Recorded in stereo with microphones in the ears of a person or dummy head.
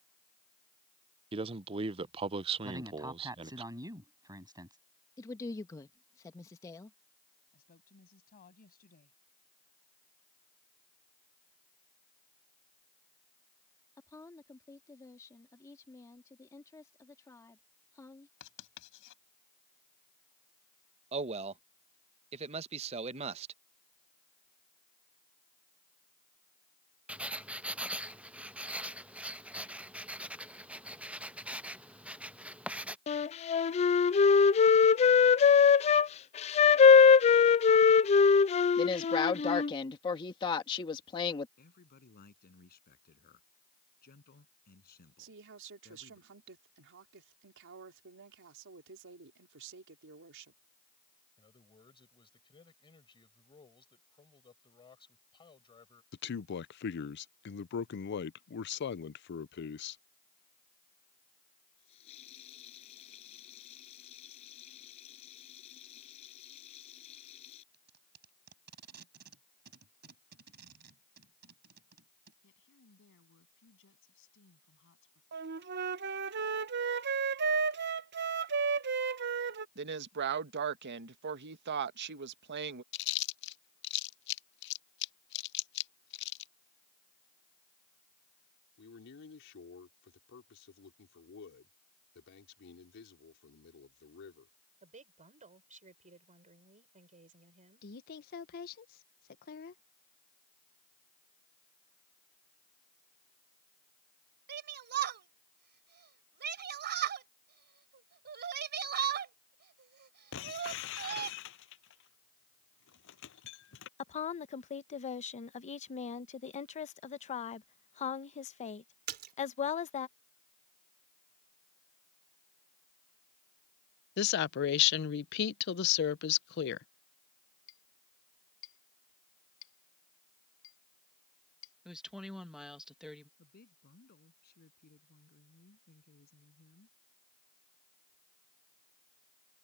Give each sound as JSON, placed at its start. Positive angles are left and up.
{"t": 1.3, "sound": "a man speaking", "side_deg": -30}
{"t": 2.6, "sound": "a man speaking", "side_deg": -15}
{"t": 5.2, "sound": "a woman speaking", "side_deg": 15}
{"t": 7.5, "sound": "a woman speaking", "side_deg": 50}
{"t": 14.0, "sound": "a woman speaking", "side_deg": 15}
{"t": 18.4, "sound": "writing", "side_deg": 70}
{"t": 21.1, "sound": "a man speaking", "side_deg": -35}
{"t": 27.1, "sound": "writing", "side_deg": -5}
{"t": 33.1, "sound": "a flute", "side_deg": 35}
{"t": 38.8, "sound": "a woman speaking", "side_deg": 25}
{"t": 41.6, "sound": "a man speaking", "side_deg": 50}
{"t": 45.2, "sound": "a woman speaking", "side_deg": -65}
{"t": 51.4, "sound": "a man speaking", "side_deg": 30}
{"t": 56.1, "sound": "a man speaking", "side_deg": 60}
{"t": 61.8, "sound": "a running tap", "side_deg": 35}
{"t": 67.7, "sound": "tape being pulled", "side_deg": -50}
{"t": 72.4, "sound": "a woman speaking", "side_deg": 65}
{"t": 75.3, "sound": "a flute", "side_deg": -55}
{"t": 79.8, "sound": "a woman speaking", "side_deg": -55}
{"t": 82.9, "sound": "chewing", "side_deg": 60}
{"t": 88.8, "sound": "a man speaking", "side_deg": 65}
{"t": 94.8, "sound": "a woman speaking", "side_deg": -35}
{"t": 97.8, "sound": "a woman speaking", "side_deg": 50}
{"t": 104.5, "sound": "a shout", "side_deg": -50}
{"t": 110.3, "sound": "breaking glass", "side_deg": 70}
{"t": 114.0, "sound": "a woman speaking", "side_deg": 40}
{"t": 119.1, "sound": "a splash", "side_deg": -50}
{"t": 124.2, "sound": "a woman speaking", "side_deg": 60}
{"t": 127.7, "sound": "a clink", "side_deg": 70}
{"t": 131.8, "sound": "a woman speaking", "side_deg": -5}
{"t": 133.4, "sound": "a woman speaking", "side_deg": 55}